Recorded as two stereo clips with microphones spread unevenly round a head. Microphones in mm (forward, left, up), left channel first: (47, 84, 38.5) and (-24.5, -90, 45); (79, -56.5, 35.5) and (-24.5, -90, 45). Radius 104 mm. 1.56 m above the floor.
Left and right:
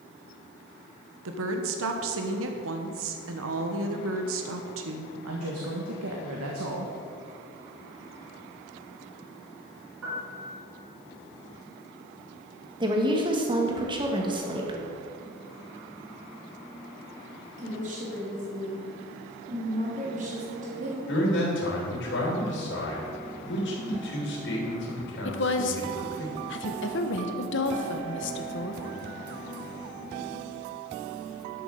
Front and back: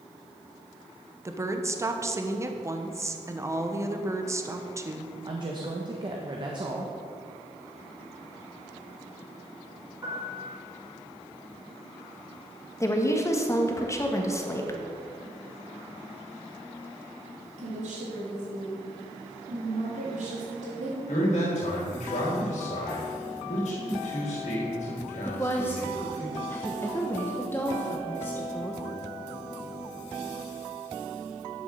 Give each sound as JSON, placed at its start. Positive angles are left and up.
{"t": 1.2, "sound": "a woman speaking", "azimuth_deg": -100, "distance_m": 1.2}
{"t": 5.2, "sound": "a woman speaking", "azimuth_deg": -115, "distance_m": 1.5}
{"t": 10.0, "sound": "a piano", "azimuth_deg": -115, "distance_m": 4.5}
{"t": 12.8, "sound": "a woman speaking", "azimuth_deg": -45, "distance_m": 1.9}
{"t": 17.6, "sound": "a woman speaking", "azimuth_deg": -165, "distance_m": 4.0}
{"t": 21.1, "sound": "a man speaking", "azimuth_deg": 45, "distance_m": 3.5}
{"t": 25.2, "sound": "a woman speaking", "azimuth_deg": 100, "distance_m": 1.0}